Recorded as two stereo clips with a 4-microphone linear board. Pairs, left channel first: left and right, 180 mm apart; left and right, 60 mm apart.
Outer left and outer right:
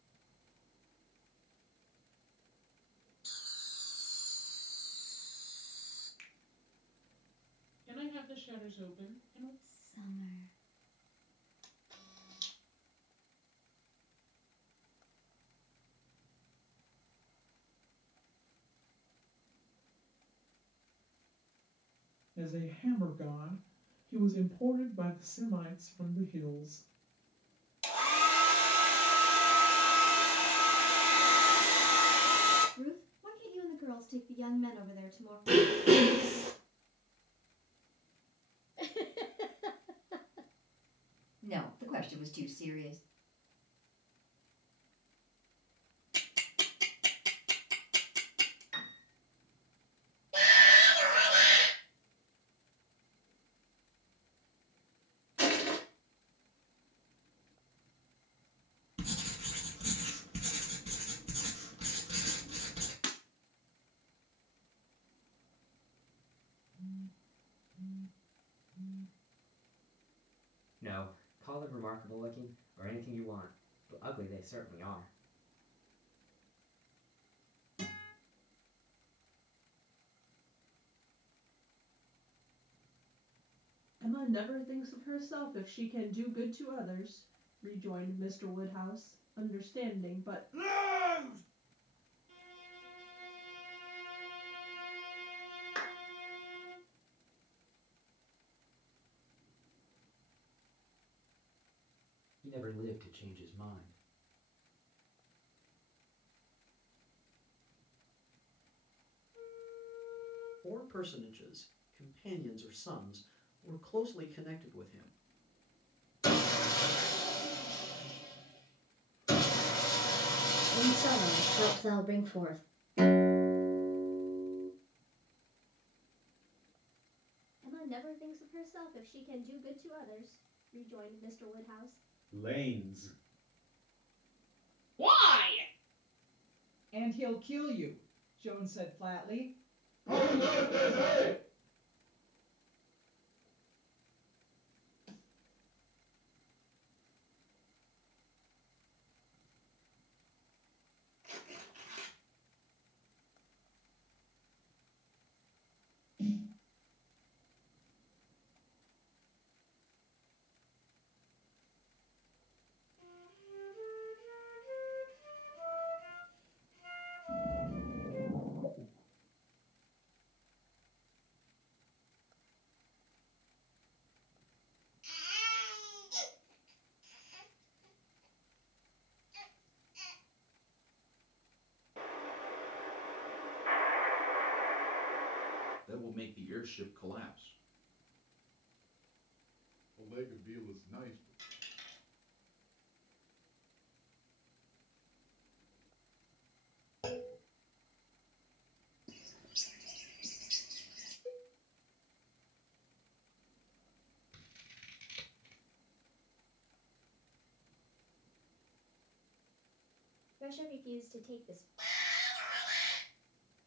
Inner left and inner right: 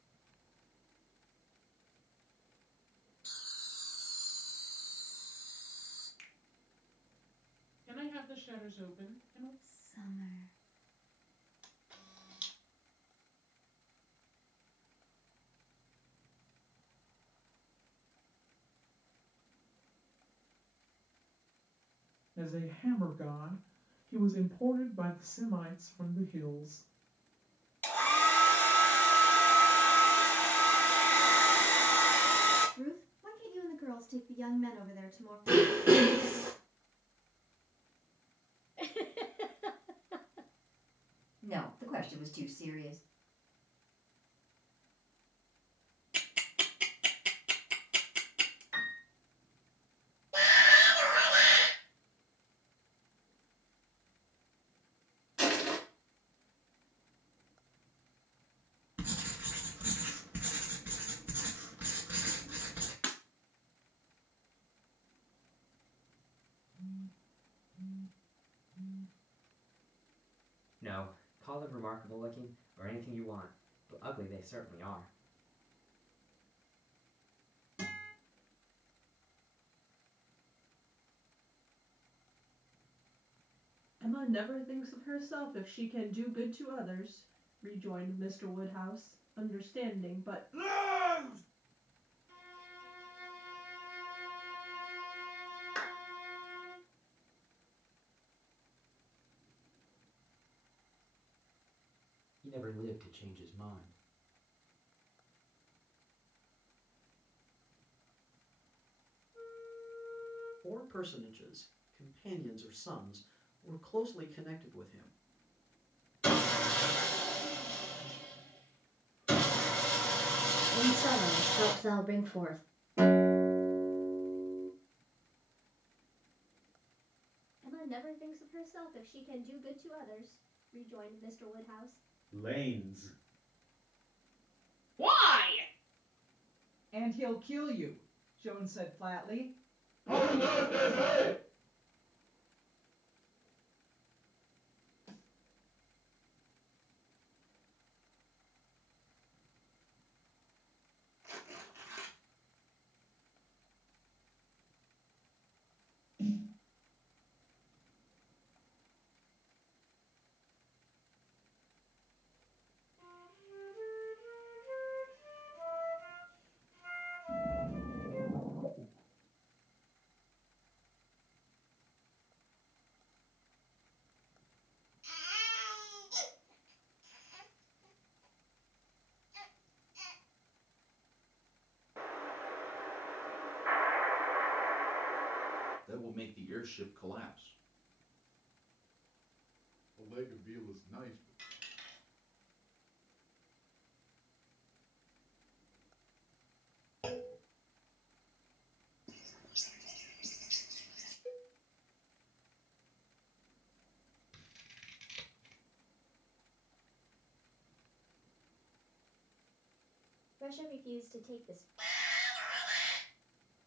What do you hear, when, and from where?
3.2 s laughter: 20° left (ahead or behind), 1.7 m; by 6.1 s 45° right (ahead or behind), 2 m
6.2 s a finger snap: centre (ahead or behind), 0.9 m
7.9 s a woman speaking: 35° right (ahead or behind), 1.7 m
9.6 s whispering: 35° left (ahead or behind), 1.4 m
11.6 s a camera shutter: 25° right (ahead or behind), 0.9 m
22.4 s a woman speaking: 45° right (ahead or behind), 1.4 m
27.8 s a hair dryer: 30° left (ahead or behind), 1.1 m
32.8 s a woman speaking: 30° right (ahead or behind), 2 m
35.5 s throat clearing: 40° right (ahead or behind), 0.9 m
38.8 s a giggle: 25° left (ahead or behind), 0.5 m
41.4 s a woman speaking: 45° right (ahead or behind), 1.9 m
46.1 s ticking: 20° right (ahead or behind), 0.5 m
48.7 s a piano: 50° right (ahead or behind), 1.7 m
50.3 s a shout: 45° right (ahead or behind), 1.7 m
55.4 s crushing: 10° right (ahead or behind), 1.7 m
59.0 s writing: 35° right (ahead or behind), 0.8 m
63.0 s breaking glass: 30° left (ahead or behind), 1.0 m
66.7 s a phone buzzing: 10° right (ahead or behind), 0.9 m
70.8 s a man speaking: 15° left (ahead or behind), 1.6 m
77.8 s a guitar: 30° right (ahead or behind), 1.9 m
84.0 s a woman speaking: 20° right (ahead or behind), 1.1 m
90.5 s a shout: 15° right (ahead or behind), 1.6 m
92.3 s a violin: 40° right (ahead or behind), 1.9 m
95.8 s a clap: 5° left (ahead or behind), 1.2 m
102.4 s a man speaking: 10° right (ahead or behind), 1.7 m
109.3 s a flute: 25° left (ahead or behind), 1.3 m
110.6 s a man speaking: centre (ahead or behind), 1.2 m
116.2 s sawing: 20° left (ahead or behind), 1.0 m
120.7 s a woman speaking: 25° right (ahead or behind), 1.5 m
123.0 s a guitar: 55° right (ahead or behind), 1.9 m
127.6 s a woman speaking: 20° right (ahead or behind), 1.6 m
132.3 s a man speaking: 20° right (ahead or behind), 1.8 m
135.0 s a shout: 35° right (ahead or behind), 1.7 m
136.9 s a woman speaking: 30° right (ahead or behind), 1.2 m
140.1 s a shout: 20° left (ahead or behind), 1.2 m
145.1 s a snare drum: 55° right (ahead or behind), 2 m
151.2 s tearing paper: 45° right (ahead or behind), 0.7 m
156.2 s a snare drum: 45° right (ahead or behind), 1.9 m
163.0 s a flute: 50° right (ahead or behind), 2.5 m
167.3 s a splash: 55° right (ahead or behind), 1.8 m
168.8 s breathing: 35° left (ahead or behind), 1.4 m
175.0 s a baby crying: 55° right (ahead or behind), 1.9 m
182.0 s an explosion: 45° right (ahead or behind), 0.8 m
185.9 s a man speaking: 5° left (ahead or behind), 1.7 m
190.0 s a man speaking: 10° right (ahead or behind), 1.5 m
191.4 s a dropped coin: 20° right (ahead or behind), 1.1 m
197.0 s a clunk: 25° left (ahead or behind), 0.6 m
199.1 s a bird: 55° right (ahead or behind), 0.7 m
201.2 s a cowbell: 5° left (ahead or behind), 1.2 m
204.3 s scissors: 10° right (ahead or behind), 0.8 m
210.4 s a woman speaking: 50° right (ahead or behind), 2 m
211.8 s a shout: 20° right (ahead or behind), 1.2 m